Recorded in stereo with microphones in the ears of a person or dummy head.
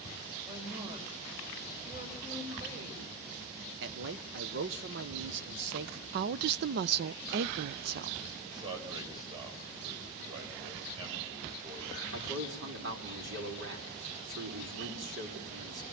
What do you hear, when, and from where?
0.5 s a woman speaking: 30° right (ahead or behind), 5.5 m
3.8 s a man speaking: 65° right (ahead or behind), 1.1 m
6.1 s a woman speaking: 55° right (ahead or behind), 0.5 m
8.5 s a man speaking: 25° right (ahead or behind), 7 m
12.1 s a man speaking: 65° right (ahead or behind), 5 m